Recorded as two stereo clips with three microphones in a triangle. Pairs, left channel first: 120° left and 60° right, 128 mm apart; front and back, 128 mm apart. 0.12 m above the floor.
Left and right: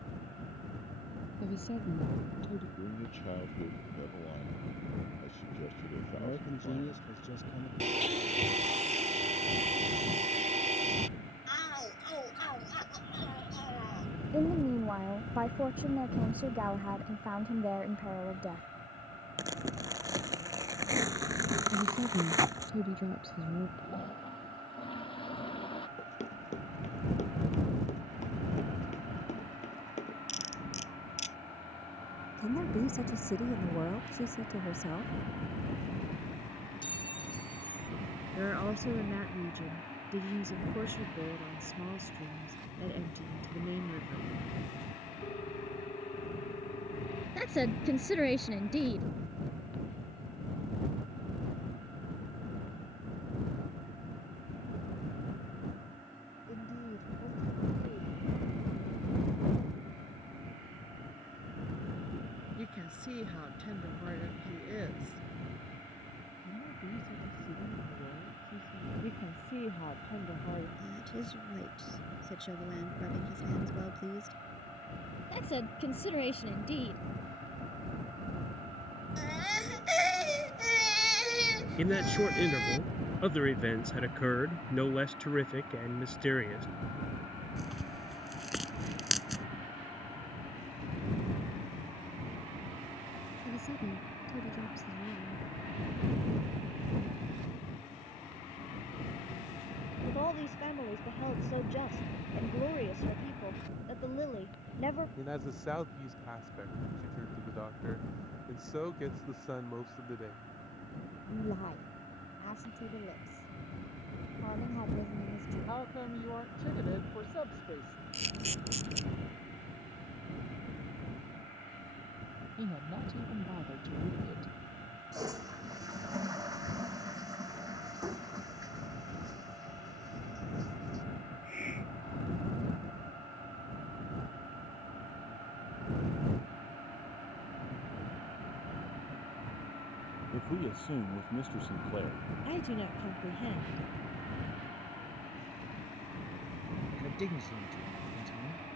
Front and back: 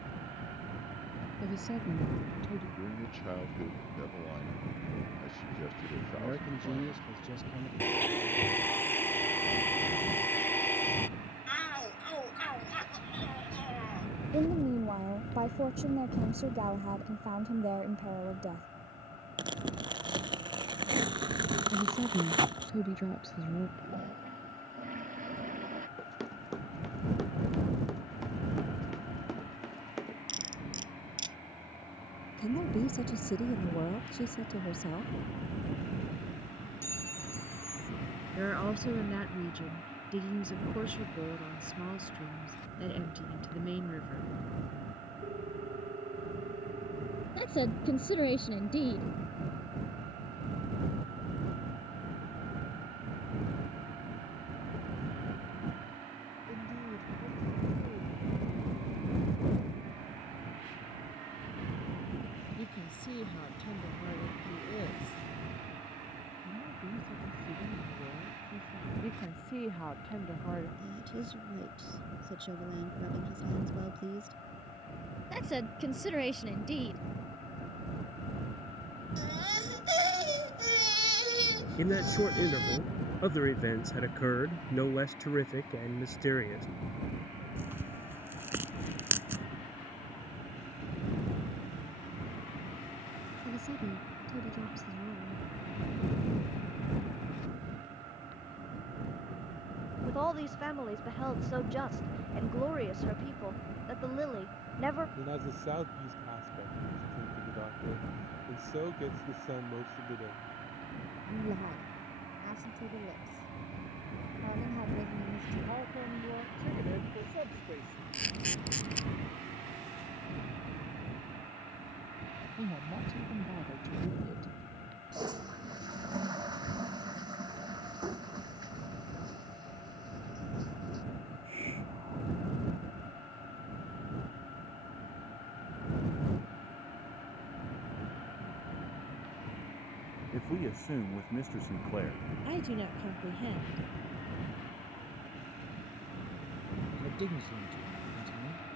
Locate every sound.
1.4 s a woman speaking: 95° left; by 2.7 s 90° left
2.8 s a man speaking: 90° left
6.1 s a man speaking: 95° left
7.8 s a blender: 75° right
11.5 s a shout: 75° left
14.3 s a woman speaking: 140° right
19.4 s tearing paper: 125° right
21.7 s a woman speaking: 90° right
23.8 s a toilet flushing: 170° left
26.0 s running footsteps: 90° left
30.3 s cutlery clinking: 130° left
32.4 s a woman speaking: 45° left
36.8 s a clink: 70° left
38.4 s a woman speaking: 110° right
45.2 s a ringtone: 165° left
47.4 s a woman speaking: 30° left
56.5 s a woman speaking: 150° left
62.6 s a woman speaking: 20° left
66.4 s a woman speaking: 130° left
69.0 s a woman speaking: 85° left
70.8 s a woman speaking: 155° right
75.3 s a woman speaking: 90° left
79.2 s a baby crying: 145° right
81.8 s a man speaking: 40° left
87.6 s tearing paper: 145° right
93.5 s a woman speaking: 155° left
100.1 s a woman speaking: 90° left
105.2 s a man speaking: 145° right
111.3 s a woman speaking: 155° left
115.7 s a woman speaking: straight behind
118.1 s a camera shutter: 80° right
122.6 s a woman speaking: 115° right
125.1 s a toilet flushing: 120° right
131.2 s a hiss: 135° left
140.3 s a man speaking: 70° left
142.4 s a woman speaking: 145° left
147.0 s a man speaking: 155° right